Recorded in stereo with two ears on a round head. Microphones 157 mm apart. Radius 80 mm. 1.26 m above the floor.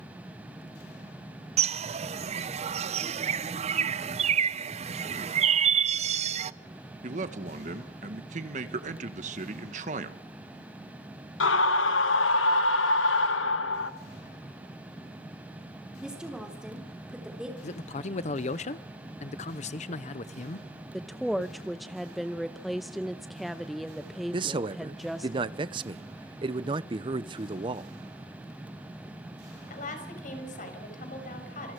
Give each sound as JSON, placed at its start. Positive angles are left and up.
{"t": 1.6, "sound": "a bird", "side_deg": -40, "distance_m": 0.6}
{"t": 7.0, "sound": "a man speaking", "side_deg": -40, "distance_m": 1.6}
{"t": 11.4, "sound": "a scream", "side_deg": 75, "distance_m": 1.2}
{"t": 16.0, "sound": "a woman speaking", "side_deg": -5, "distance_m": 3.5}
{"t": 17.6, "sound": "a man speaking", "side_deg": 40, "distance_m": 0.7}
{"t": 20.9, "sound": "a woman speaking", "side_deg": 0, "distance_m": 0.7}
{"t": 24.3, "sound": "a man speaking", "side_deg": -25, "distance_m": 0.7}
{"t": 29.7, "sound": "a woman speaking", "side_deg": 45, "distance_m": 6.0}